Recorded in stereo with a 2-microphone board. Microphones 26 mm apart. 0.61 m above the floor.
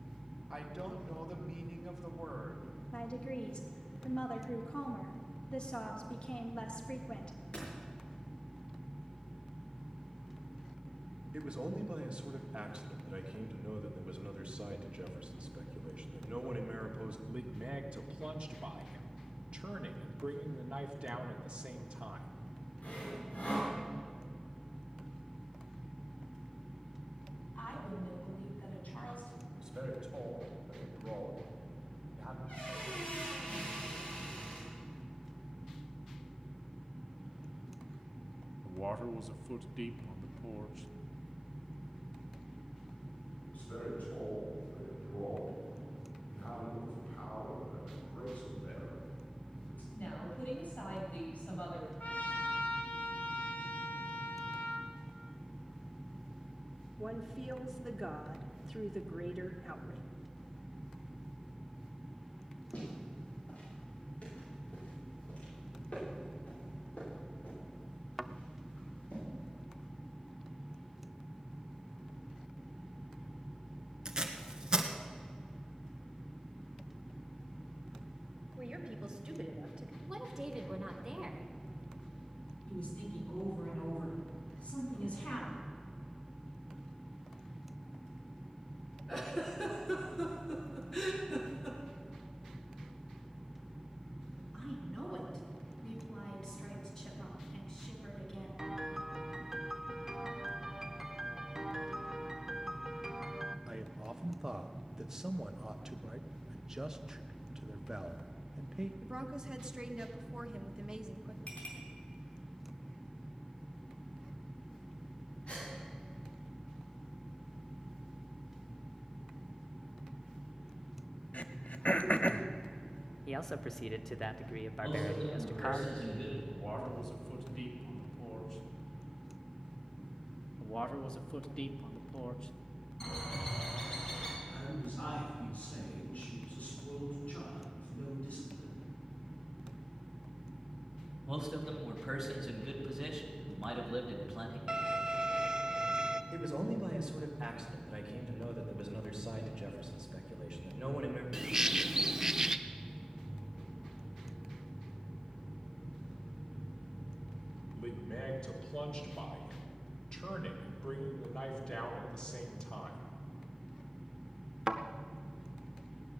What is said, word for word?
I don't know the meaning of the word. By degrees, the mother grew calmer. The sobs became less frequent. It was only by a sort of accident that I came to know that there was another side to Jefferson's speculation, that no one in Mariposa... Magda plunged by him, turning and bringing the knife down at the same time. I wouldn't have believed that a Charleston was very tall, very broad. The water was a foot deep on the porch. It's very tall, very broad. Now with power and grace of merit. Now, putting aside the some other one feels the God through the greater outward. Were your people stupid enough to... What if David were not there? He was thinking over and over. Something has happened. Someone ought to write a just tribute to their valor and pay. The Bronco's head straightened up before him with amazing quickness. He also proceeded to that degree of barbarity as to carve. The water was a foot deep on the porch. The water was a foot deep on the porch. As I've been saying, she was a spoiled child with no discipline. Most of them were persons in good position who might have lived in plenty. It was only by a sort of accident that I came to know that there was another side to Jefferson's speculation, that no one in America... Magda plunged by him, turning and bringing the knife down at the same time.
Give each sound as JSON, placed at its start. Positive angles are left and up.
{"t": 0.5, "sound": "a woman speaking", "side_deg": -15, "distance_m": 3.0}
{"t": 2.9, "sound": "a woman speaking", "side_deg": 45, "distance_m": 1.4}
{"t": 7.5, "sound": "a door slam", "side_deg": 35, "distance_m": 5.5}
{"t": 11.3, "sound": "a man speaking", "side_deg": -50, "distance_m": 1.6}
{"t": 17.3, "sound": "a man speaking", "side_deg": -55, "distance_m": 1.0}
{"t": 22.8, "sound": "sawing", "side_deg": 65, "distance_m": 5.0}
{"t": 27.6, "sound": "a woman speaking", "side_deg": 75, "distance_m": 4.0}
{"t": 29.5, "sound": "a man speaking", "side_deg": -30, "distance_m": 3.0}
{"t": 32.5, "sound": "a squeak", "side_deg": 55, "distance_m": 7.0}
{"t": 38.6, "sound": "a man speaking", "side_deg": 5, "distance_m": 0.7}
{"t": 43.5, "sound": "a man speaking", "side_deg": 70, "distance_m": 7.5}
{"t": 49.9, "sound": "a woman speaking", "side_deg": 75, "distance_m": 4.0}
{"t": 52.0, "sound": "a trumpet", "side_deg": 80, "distance_m": 3.5}
{"t": 57.0, "sound": "a woman speaking", "side_deg": -5, "distance_m": 1.0}
{"t": 62.7, "sound": "footsteps", "side_deg": 55, "distance_m": 8.0}
{"t": 68.2, "sound": "a thud", "side_deg": 5, "distance_m": 0.6}
{"t": 74.0, "sound": "tape being pulled", "side_deg": -35, "distance_m": 1.4}
{"t": 78.6, "sound": "a woman speaking", "side_deg": -40, "distance_m": 2.0}
{"t": 80.0, "sound": "a woman speaking", "side_deg": -20, "distance_m": 2.0}
{"t": 82.7, "sound": "a woman speaking", "side_deg": 50, "distance_m": 6.0}
{"t": 89.1, "sound": "a giggle", "side_deg": 5, "distance_m": 3.0}
{"t": 94.5, "sound": "a woman speaking", "side_deg": 20, "distance_m": 5.5}
{"t": 98.6, "sound": "a piano", "side_deg": -15, "distance_m": 0.7}
{"t": 103.7, "sound": "a man speaking", "side_deg": -20, "distance_m": 0.6}
{"t": 109.0, "sound": "a woman speaking", "side_deg": -30, "distance_m": 1.0}
{"t": 111.5, "sound": "a clink", "side_deg": 65, "distance_m": 3.5}
{"t": 115.5, "sound": "a gasp", "side_deg": 45, "distance_m": 5.5}
{"t": 121.3, "sound": "throat clearing", "side_deg": 75, "distance_m": 0.8}
{"t": 123.3, "sound": "a man speaking", "side_deg": 15, "distance_m": 0.8}
{"t": 124.8, "sound": "a man speaking", "side_deg": 30, "distance_m": 7.5}
{"t": 126.5, "sound": "a man speaking", "side_deg": 10, "distance_m": 3.0}
{"t": 130.6, "sound": "a man speaking", "side_deg": 35, "distance_m": 0.8}
{"t": 133.0, "sound": "a bird", "side_deg": 20, "distance_m": 5.5}
{"t": 134.5, "sound": "a man speaking", "side_deg": 60, "distance_m": 8.0}
{"t": 141.3, "sound": "a man speaking", "side_deg": -20, "distance_m": 3.0}
{"t": 144.7, "sound": "a violin", "side_deg": -30, "distance_m": 0.7}
{"t": 146.3, "sound": "a man speaking", "side_deg": -35, "distance_m": 2.5}
{"t": 151.3, "sound": "a bird", "side_deg": -25, "distance_m": 0.7}
{"t": 152.7, "sound": "footsteps", "side_deg": 50, "distance_m": 2.5}
{"t": 157.8, "sound": "a man speaking", "side_deg": 30, "distance_m": 2.5}
{"t": 164.7, "sound": "a thud", "side_deg": -30, "distance_m": 0.9}